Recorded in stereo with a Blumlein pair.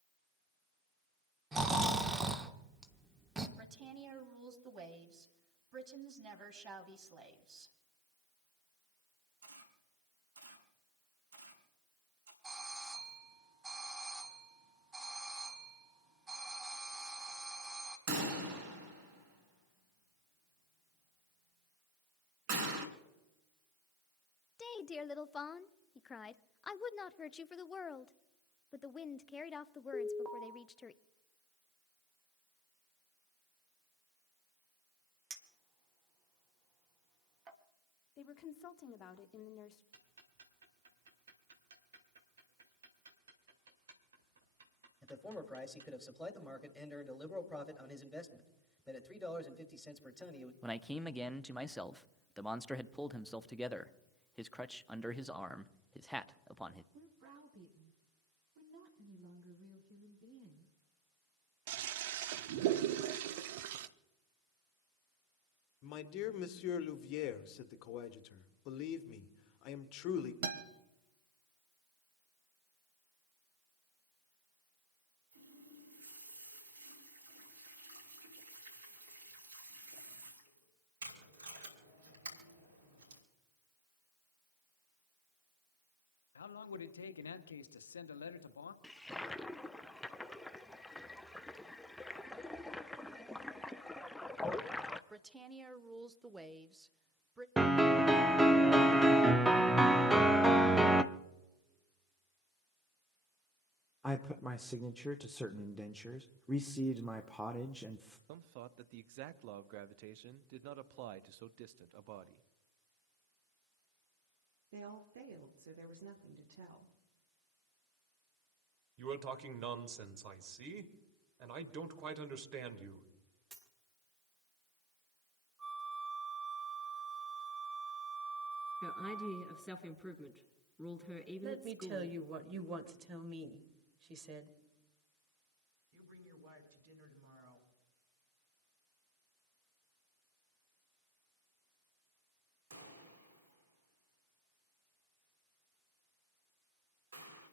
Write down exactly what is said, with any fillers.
Britannia rules the waves. Britons never shall be slaves. "Stay, dear little fawn," he cried. "I would not hurt you for the world." But the wind carried off the words before they reached her. They were consulting about it in the nursery. At the former price, he could have supplied the market and earned a liberal profit on his investment. But at three dollars and fifty cents per ton, he would... When I came again to myself, the monster had pulled himself together, his crutch under his arm, his hat upon his... We're browbeaten. We're not any longer real human beings. "My dear Monsieur Louvière," said the coadjutor, "believe me, I am truly..." How long would it take in that case to send a letter to Boston? Britannia rules the waves. Brit- I put my signature to certain indentures, received my pottage, and... F- Some thought that the exact law of gravitation did not apply to so distant a body. They all failed, so there was nothing to tell. "You are talking nonsense, I see, and I don't quite understand you. Her idea of self-improvement ruled her even at school. "Let me tell you what you want to tell me," she said. "You bring your wife to dinner tomorrow."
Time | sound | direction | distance
1.5 | snoring | 15° right | 1.3 m
3.6 | a woman speaking | 35° right | 3 m
9.4 | a camera shutter | 65° right | 5 m
12.4 | a doorbell | 15° right | 4.5 m
18.1 | a pop | 50° right | 5 m
24.6 | a woman speaking | 20° left | 0.6 m
29.9 | an alarm | 15° left | 1.7 m
35.3 | a clink | 30° right | 1.7 m
38.2 | a woman speaking | 30° left | 1.3 m
39.9 | ticking | 65° right | 2 m
45.0 | a man speaking | straight ahead | 2.5 m
50.6 | a man speaking | straight ahead | 0.7 m
56.9 | a woman speaking | 55° right | 4 m
61.7 | a toilet flushing | 50° right | 0.7 m
65.8 | a man speaking | 40° left | 1.2 m
70.4 | a guitar | 55° right | 1.9 m
75.3 | a running tap | 70° right | 6 m
81.0 | tape being pulled | 65° right | 6 m
86.3 | a man speaking | 70° left | 0.9 m
88.8 | a toilet flushing | 5° left | 0.7 m
95.1 | a woman speaking | 10° right | 0.9 m
97.6 | a piano | 5° right | 0.8 m
104.0 | a man speaking | straight ahead | 0.8 m
108.3 | a man speaking | 45° right | 0.6 m
114.7 | a woman speaking | 60° right | 1.3 m
119.0 | a man speaking | 40° right | 1.7 m
123.5 | a dropped coin | 25° right | 3 m
125.6 | a flute | 20° right | 1.9 m
128.8 | a woman speaking | straight ahead | 3.5 m
131.4 | a woman speaking | 35° right | 1.9 m
135.9 | a woman speaking | 60° right | 5 m
142.7 | a pop | 70° right | 6 m